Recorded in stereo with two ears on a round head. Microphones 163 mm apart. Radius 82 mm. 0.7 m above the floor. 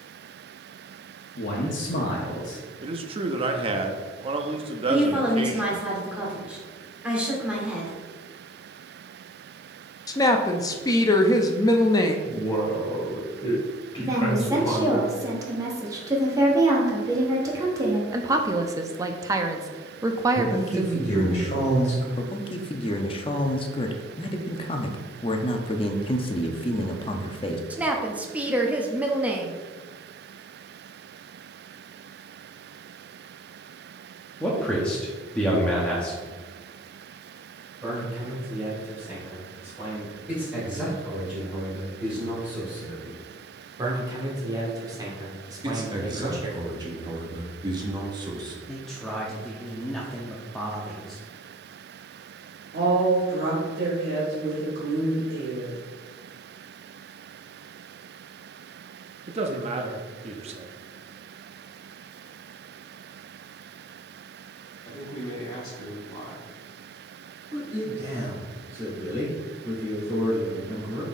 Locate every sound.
1.4 s a man speaking: 45° left (ahead or behind), 1.2 m
2.8 s a man speaking: 30° right (ahead or behind), 0.7 m
4.9 s a woman speaking: 5° right (ahead or behind), 1.9 m
10.1 s a woman speaking: 20° left (ahead or behind), 0.6 m
12.2 s a man speaking: 30° left (ahead or behind), 2.5 m
14.0 s a woman speaking: 20° right (ahead or behind), 1.3 m
18.1 s a woman speaking: 20° right (ahead or behind), 0.6 m
20.4 s a man speaking: 40° left (ahead or behind), 2.5 m
22.2 s a man speaking: 30° left (ahead or behind), 0.8 m
27.7 s a woman speaking: 10° right (ahead or behind), 0.8 m
34.4 s a man speaking: 5° left (ahead or behind), 1.1 m
37.8 s a man speaking: 15° right (ahead or behind), 3 m
40.3 s a man speaking: 5° right (ahead or behind), 3 m
43.8 s a man speaking: 20° right (ahead or behind), 1.8 m
45.6 s a man speaking: 25° right (ahead or behind), 1.2 m
48.7 s a man speaking: centre (ahead or behind), 0.9 m
52.7 s a woman speaking: 55° right (ahead or behind), 2.0 m
59.3 s a man speaking: 35° right (ahead or behind), 0.7 m
64.8 s a man speaking: 25° left (ahead or behind), 1.7 m
67.5 s a man speaking: 15° right (ahead or behind), 2 m